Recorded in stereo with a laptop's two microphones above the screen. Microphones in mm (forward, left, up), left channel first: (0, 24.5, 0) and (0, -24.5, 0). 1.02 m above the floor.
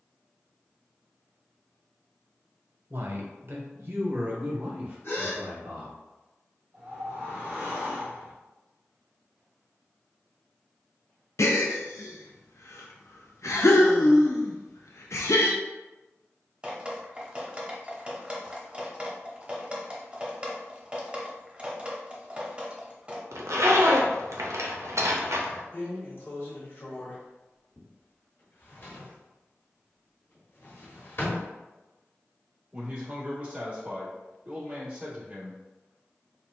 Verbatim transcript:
"Why, that you were a good wife," replied Bob. And closing the drawer. When his hunger was satisfied, the old man said to him,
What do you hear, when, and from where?
2.9 s a man speaking: 45° right (ahead or behind), 0.6 m; by 6.0 s 40° right (ahead or behind), 3 m
5.0 s a gasp: 60° left (ahead or behind), 1.6 m
6.7 s a whoosh: 35° right (ahead or behind), 1.7 m
11.4 s a gasp: 75° left (ahead or behind), 0.6 m
16.6 s dripping: 25° right (ahead or behind), 0.6 m
23.3 s a zipper: 80° right, 0.6 m
25.7 s a drawer: 50° left (ahead or behind), 1.3 m
32.7 s a man speaking: 30° right (ahead or behind), 1.8 m